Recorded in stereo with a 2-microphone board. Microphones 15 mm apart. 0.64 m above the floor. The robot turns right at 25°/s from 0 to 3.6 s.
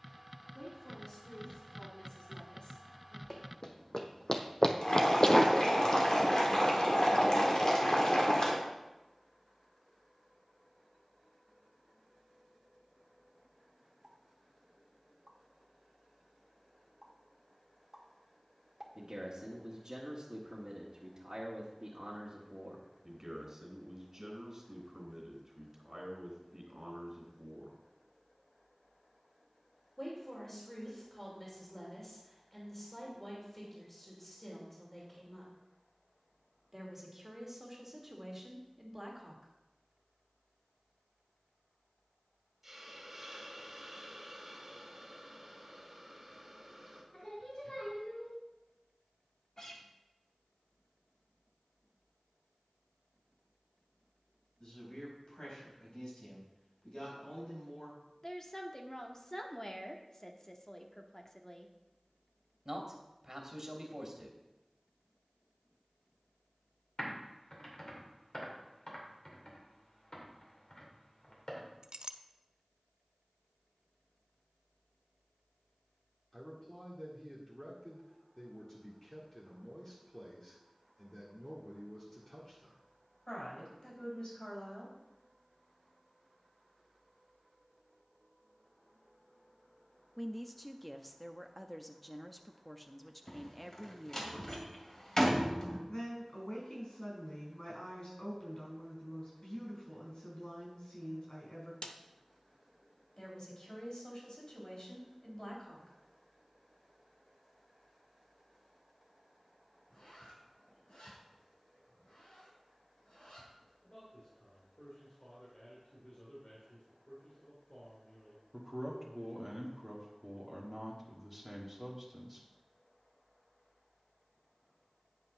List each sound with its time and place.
0.6 s a woman speaking: 30° left, 1.8 m; by 3.2 s 95° left, 1.8 m
3.3 s running footsteps: 40° left (ahead or behind), 1.4 m; by 5.5 s 35° left (ahead or behind), 0.8 m
4.8 s boiling: 45° left (ahead or behind), 1.9 m
14.0 s a pop: 35° right (ahead or behind), 1.5 m
18.9 s a man speaking: 45° right (ahead or behind), 1.3 m
23.0 s a man speaking: 20° right (ahead or behind), 2.5 m
30.0 s a woman speaking: 25° left (ahead or behind), 2.5 m
36.7 s a woman speaking: 5° right (ahead or behind), 2 m
42.6 s a hiss: 25° right (ahead or behind), 2 m
47.1 s singing: 65° left (ahead or behind), 4 m
49.6 s a guitar: 45° left (ahead or behind), 1.5 m
54.6 s a man speaking: 75° left (ahead or behind), 5 m
58.2 s a woman speaking: 25° left (ahead or behind), 1.1 m
62.6 s a man speaking: 15° right (ahead or behind), 2.5 m
67.0 s typing on a keyboard: 40° left (ahead or behind), 2.5 m
71.8 s a clink: 55° right (ahead or behind), 0.5 m
76.3 s a man speaking: 30° left (ahead or behind), 1.8 m
83.3 s a woman speaking: 60° left (ahead or behind), 4 m
90.2 s a woman speaking: centre (ahead or behind), 0.5 m
93.3 s a door slam: 25° left (ahead or behind), 2 m
95.9 s a woman speaking: 45° left (ahead or behind), 5 m
101.8 s a snare drum: 75° left (ahead or behind), 0.7 m
103.2 s a woman speaking: 40° left (ahead or behind), 3 m
109.9 s a zipper: 80° left, 4 m
113.8 s a man speaking: 65° left (ahead or behind), 2.5 m
118.5 s a man speaking: 5° right (ahead or behind), 1.7 m